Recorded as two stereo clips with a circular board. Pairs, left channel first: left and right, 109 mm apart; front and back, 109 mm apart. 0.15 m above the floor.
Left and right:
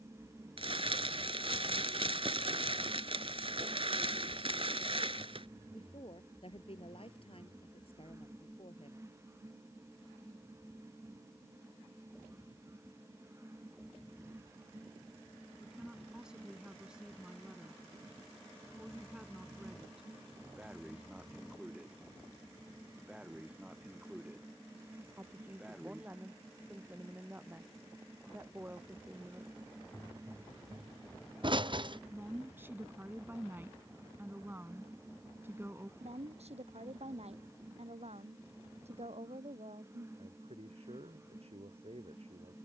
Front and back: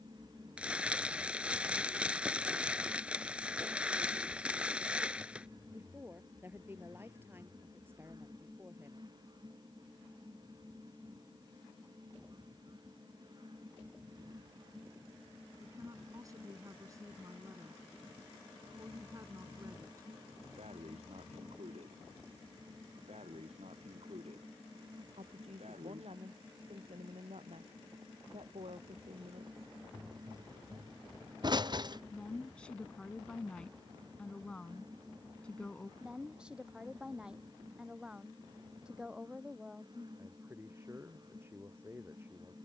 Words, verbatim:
Before, there had been a lifetime of experiment before him. You cannot possibly have received my letter, or you have not read it. Batteries not included. Batteries not included. I'll just use one lemon, some cinnamon and nutmeg. Let boil fifteen minutes. Then she departed by night, and alone, to go over... Then she departed by night, and alone, to go over the world. I'm pretty sure that she will say that she loves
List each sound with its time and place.
0.6 s crumpling: 100° right
5.7 s a woman speaking: 110° left
15.6 s a woman speaking: 165° right
20.6 s breathing: 170° right
25.2 s a woman speaking: 160° right
29.9 s a pop: 130° right
32.1 s a woman speaking: 65° right
36.0 s a woman speaking: 100° right
40.2 s a man speaking: 110° right